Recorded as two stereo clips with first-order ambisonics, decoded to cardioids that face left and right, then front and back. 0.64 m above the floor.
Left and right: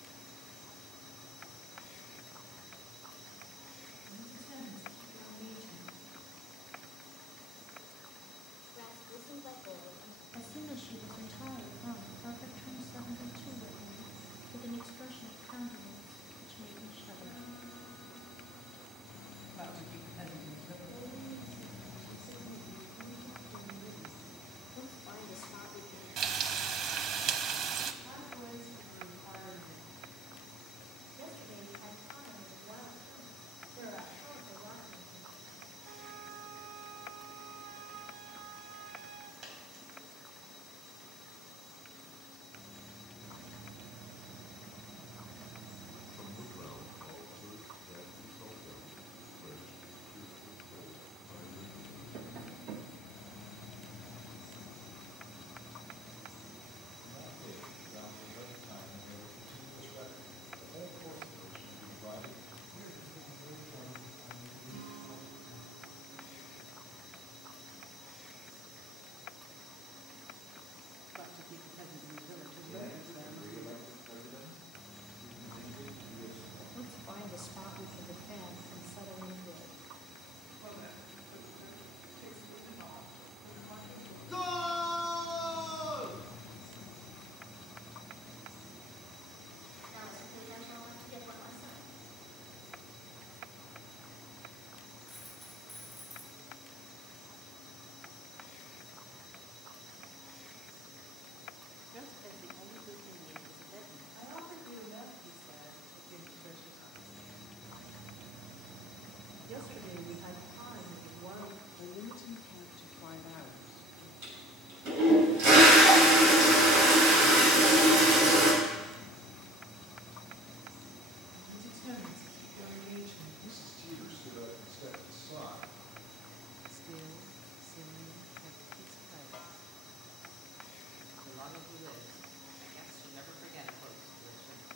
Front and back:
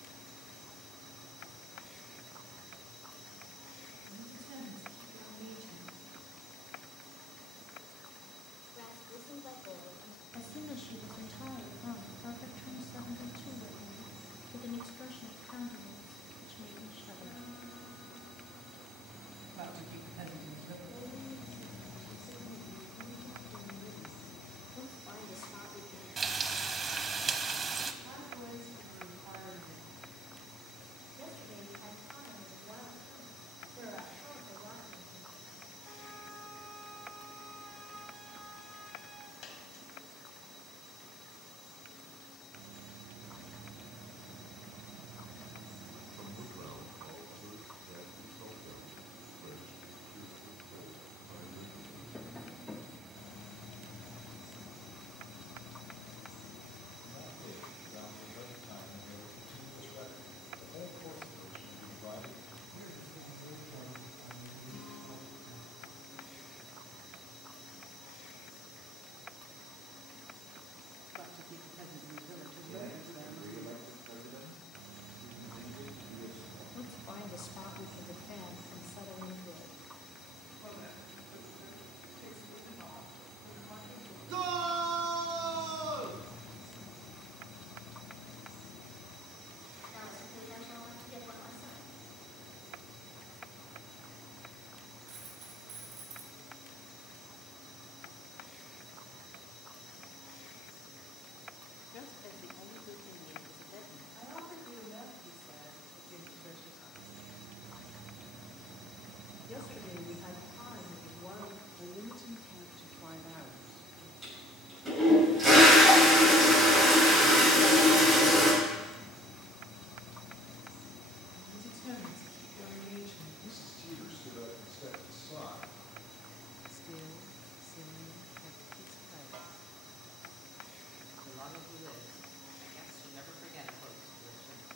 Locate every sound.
4.0 s a woman speaking: 160° left, 2 m
8.8 s a woman speaking: 45° left, 1.6 m
10.3 s a woman speaking: 25° left, 0.9 m
17.2 s a piano: 45° left, 1.4 m
19.6 s a man speaking: straight behind, 3.5 m
20.9 s a woman speaking: 50° right, 3 m
24.8 s a woman speaking: 70° left, 1.3 m
26.2 s frying: 120° right, 0.6 m
28.0 s a woman speaking: 135° right, 4.5 m
31.2 s a woman speaking: 115° right, 3 m
35.8 s a flute: 95° right, 0.5 m
39.4 s a dropped coin: 35° right, 2 m
46.1 s a man speaking: 155° left, 2.0 m
52.1 s tapping: 80° right, 0.7 m
57.0 s a man speaking: 30° right, 3 m
62.7 s a man speaking: 175° right, 4.5 m
64.7 s a guitar: 50° right, 6 m
71.2 s a man speaking: 130° right, 1.0 m
72.7 s a man speaking: straight behind, 1.8 m
76.7 s a woman speaking: 5° right, 1.2 m
80.6 s a woman speaking: 95° right, 4 m
84.3 s a shout: 175° right, 2.5 m
89.9 s a woman speaking: 55° right, 6.5 m
95.1 s a dropped coin: 165° right, 3.5 m
101.9 s a woman speaking: 25° right, 1.1 m
104.1 s a woman speaking: 110° right, 4 m
109.5 s a woman speaking: 75° right, 2 m
111.8 s a woman speaking: 95° left, 0.9 m
114.2 s a toilet flushing: 100° right, 6.5 m
121.3 s a woman speaking: 65° right, 3 m
123.4 s a man speaking: 90° right, 3.5 m
126.7 s a woman speaking: 65° right, 0.5 m
129.3 s a snare drum: 150° left, 1.4 m
131.2 s a man speaking: 110° right, 1.7 m